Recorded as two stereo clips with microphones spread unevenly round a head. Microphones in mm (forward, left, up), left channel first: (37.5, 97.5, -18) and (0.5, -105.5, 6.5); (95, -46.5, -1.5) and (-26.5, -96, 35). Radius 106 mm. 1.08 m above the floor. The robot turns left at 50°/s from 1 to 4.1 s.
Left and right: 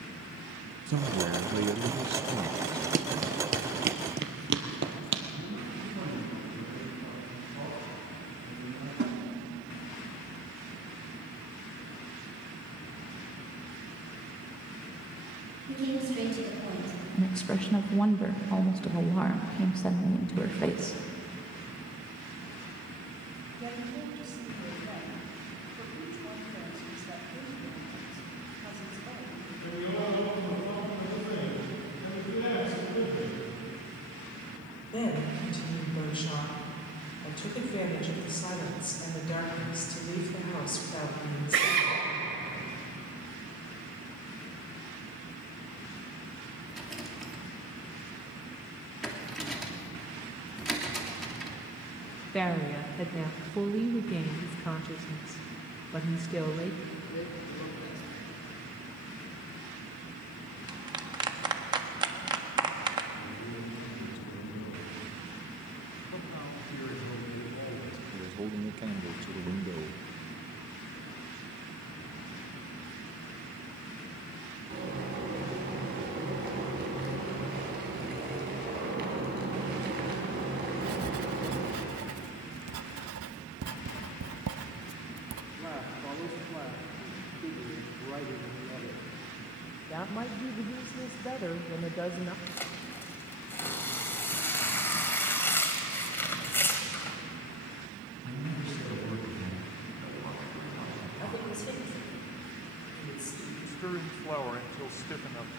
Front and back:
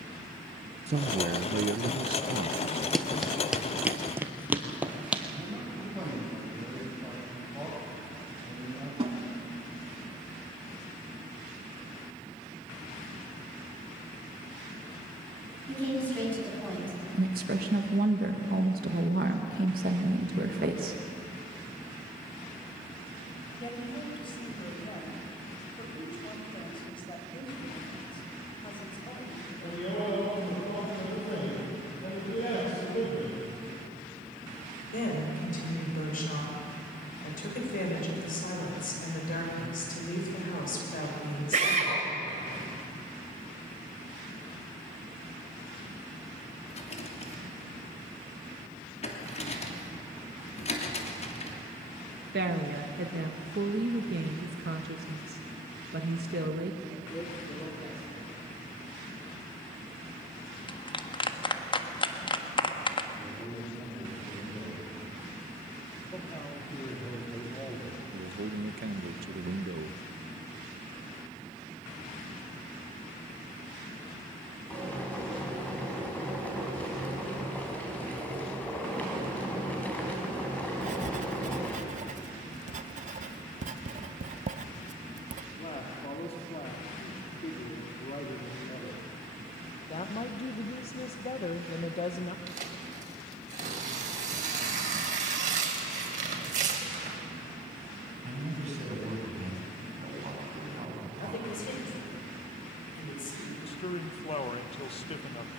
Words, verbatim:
中国人和原住民是不一样。An expression of wonder, almost of alarm, came suddenly into her face. When you came to see her again, for each one fancies that his movements has inspired you. Then, continued Beauchamp, I took advantage of the silence and the darkness to leave the house without being seen. Barrier had now fully regained his consciousness, but he still lay. Holding a candle to the window. That might do the business better than it does now. I never said a word with him. I think it's him. Stir in flour until stiff enough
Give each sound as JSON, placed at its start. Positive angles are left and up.
{"t": 0.9, "sound": "a man speaking", "azimuth_deg": -110, "distance_m": 0.5}
{"t": 3.0, "sound": "running footsteps", "azimuth_deg": -80, "distance_m": 1.4}
{"t": 5.3, "sound": "a man speaking", "azimuth_deg": -75, "distance_m": 5.5}
{"t": 9.0, "sound": "a snare drum", "azimuth_deg": -130, "distance_m": 1.9}
{"t": 15.7, "sound": "a woman speaking", "azimuth_deg": -60, "distance_m": 9.0}
{"t": 17.1, "sound": "a woman speaking", "azimuth_deg": 165, "distance_m": 1.2}
{"t": 23.6, "sound": "a woman speaking", "azimuth_deg": -30, "distance_m": 5.5}
{"t": 29.6, "sound": "a man speaking", "azimuth_deg": 70, "distance_m": 6.5}
{"t": 34.9, "sound": "a woman speaking", "azimuth_deg": 15, "distance_m": 5.5}
{"t": 41.5, "sound": "a drill", "azimuth_deg": -130, "distance_m": 7.0}
{"t": 46.7, "sound": "a rattle", "azimuth_deg": -10, "distance_m": 3.0}
{"t": 52.3, "sound": "a woman speaking", "azimuth_deg": 170, "distance_m": 0.9}
{"t": 56.8, "sound": "a man speaking", "azimuth_deg": 85, "distance_m": 4.0}
{"t": 60.7, "sound": "a clap", "azimuth_deg": -30, "distance_m": 1.5}
{"t": 63.2, "sound": "a man speaking", "azimuth_deg": 95, "distance_m": 4.0}
{"t": 66.1, "sound": "a man speaking", "azimuth_deg": 95, "distance_m": 2.0}
{"t": 68.1, "sound": "a man speaking", "azimuth_deg": -170, "distance_m": 0.8}
{"t": 74.7, "sound": "boiling", "azimuth_deg": -60, "distance_m": 4.0}
{"t": 80.8, "sound": "writing", "azimuth_deg": -125, "distance_m": 0.7}
{"t": 85.6, "sound": "a man speaking", "azimuth_deg": -20, "distance_m": 2.0}
{"t": 89.9, "sound": "a woman speaking", "azimuth_deg": 0, "distance_m": 0.8}
{"t": 92.5, "sound": "tearing paper", "azimuth_deg": 165, "distance_m": 1.9}
{"t": 98.2, "sound": "a man speaking", "azimuth_deg": -130, "distance_m": 8.0}
{"t": 101.2, "sound": "a man speaking", "azimuth_deg": 10, "distance_m": 4.5}
{"t": 103.7, "sound": "a man speaking", "azimuth_deg": 5, "distance_m": 1.2}